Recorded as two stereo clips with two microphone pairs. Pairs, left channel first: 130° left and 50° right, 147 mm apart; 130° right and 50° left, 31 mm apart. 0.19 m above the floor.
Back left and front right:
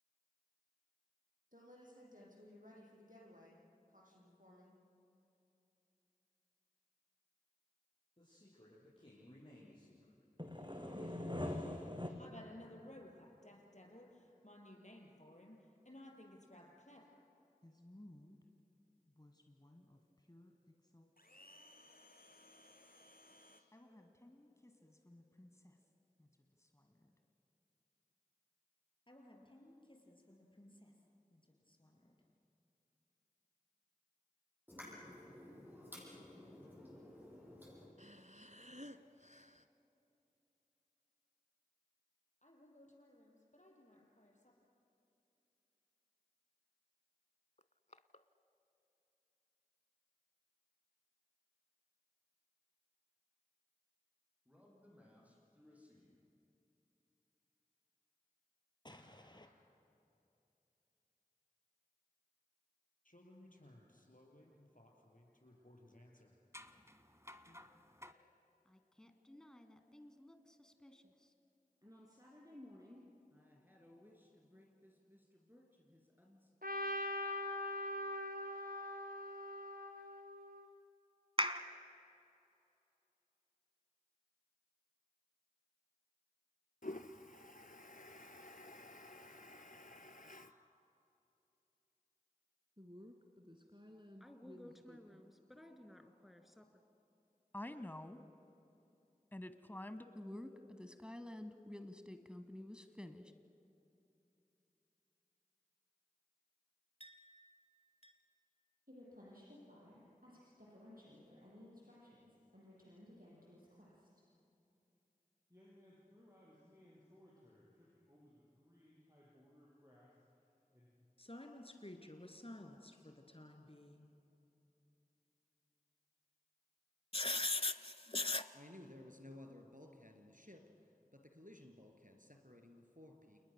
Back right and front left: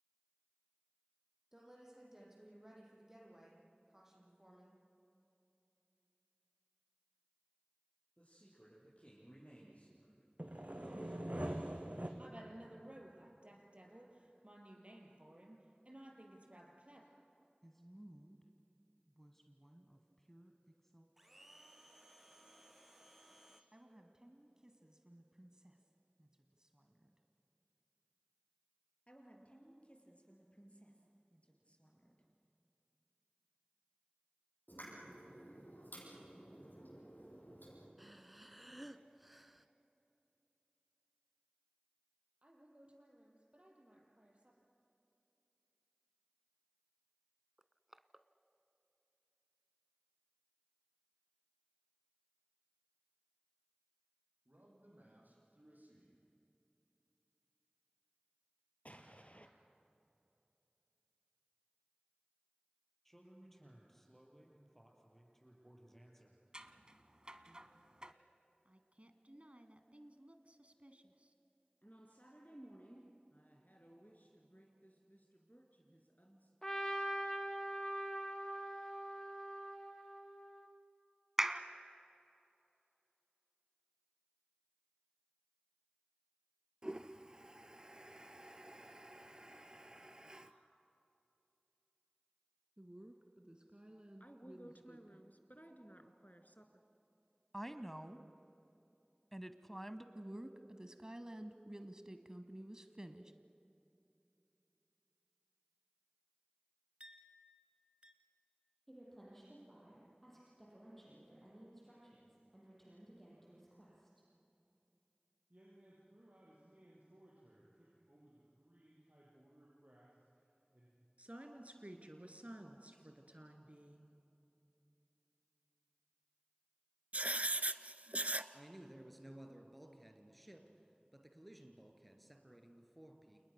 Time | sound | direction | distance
1.5 | a woman speaking | 25° right | 8 m
8.2 | a man speaking | straight behind | 6.5 m
10.4 | sawing | 10° left | 3 m
12.2 | a woman speaking | 95° left | 5 m
17.6 | a woman speaking | 160° left | 1.7 m
21.2 | a blender | 135° left | 2 m
23.7 | a woman speaking | 90° left | 1.7 m
29.1 | a woman speaking | 175° right | 4.5 m
34.7 | a pop | 125° right | 7.5 m
38.0 | breathing | 40° right | 1.1 m
42.4 | a woman speaking | 100° left | 5.5 m
47.6 | crushing | 130° left | 0.8 m
54.5 | a man speaking | 30° left | 9.5 m
58.9 | an explosion | 170° right | 2 m
63.0 | a man speaking | 150° left | 5.5 m
66.5 | scissors | 10° left | 1.1 m
68.7 | a woman speaking | 50° left | 1.8 m
71.8 | a woman speaking | 110° right | 3 m
73.3 | a woman speaking | 125° right | 3.5 m
76.6 | a trumpet | 55° right | 3.5 m
81.4 | a clap | 20° right | 1.0 m
86.8 | a toilet flushing | 115° left | 1.2 m
92.8 | a woman speaking | straight ahead | 1.7 m
94.2 | a woman speaking | 140° right | 2.5 m
97.5 | a woman speaking | 170° left | 1.0 m
100.2 | a woman speaking | 30° left | 1.0 m
107.0 | a clink | 100° left | 1.9 m
108.9 | a woman speaking | 50° right | 7.5 m
115.5 | a man speaking | 15° left | 6.5 m
121.2 | a woman speaking | 90° left | 3 m
127.1 | writing | 85° left | 0.7 m
128.5 | a man speaking | 45° right | 3 m